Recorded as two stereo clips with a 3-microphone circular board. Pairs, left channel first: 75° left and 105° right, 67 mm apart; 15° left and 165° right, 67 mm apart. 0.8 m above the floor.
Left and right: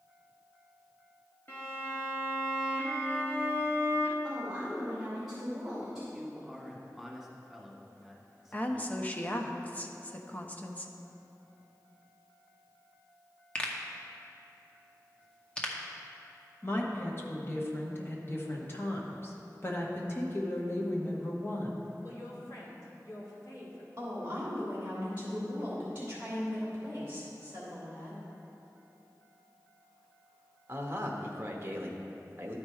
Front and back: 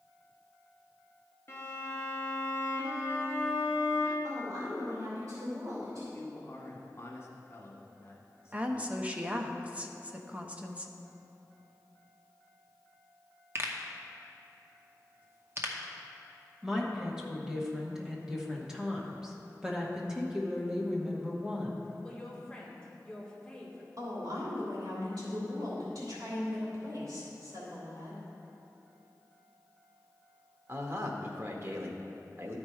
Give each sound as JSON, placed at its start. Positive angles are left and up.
{"t": 1.5, "sound": "a violin", "azimuth_deg": 35, "distance_m": 1.1}
{"t": 4.2, "sound": "a woman speaking", "azimuth_deg": 170, "distance_m": 2.5}
{"t": 6.1, "sound": "a man speaking", "azimuth_deg": -15, "distance_m": 1.2}
{"t": 8.5, "sound": "a woman speaking", "azimuth_deg": 135, "distance_m": 0.7}
{"t": 13.6, "sound": "a pop", "azimuth_deg": 150, "distance_m": 0.9}
{"t": 16.6, "sound": "a woman speaking", "azimuth_deg": 120, "distance_m": 1.2}
{"t": 22.0, "sound": "a woman speaking", "azimuth_deg": 95, "distance_m": 1.9}
{"t": 24.0, "sound": "a woman speaking", "azimuth_deg": -160, "distance_m": 3.0}
{"t": 30.7, "sound": "a man speaking", "azimuth_deg": -140, "distance_m": 1.1}